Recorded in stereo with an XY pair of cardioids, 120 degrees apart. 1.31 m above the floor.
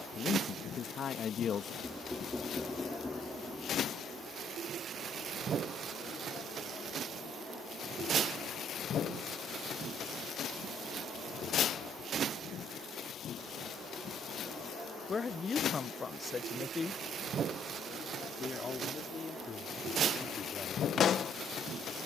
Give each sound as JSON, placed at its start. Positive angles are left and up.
{"t": 0.1, "sound": "a man speaking", "azimuth_deg": 45}
{"t": 1.8, "sound": "knocking", "azimuth_deg": 15}
{"t": 15.1, "sound": "a woman speaking", "azimuth_deg": 25}
{"t": 18.4, "sound": "a man speaking", "azimuth_deg": 25}
{"t": 21.0, "sound": "a pop", "azimuth_deg": 50}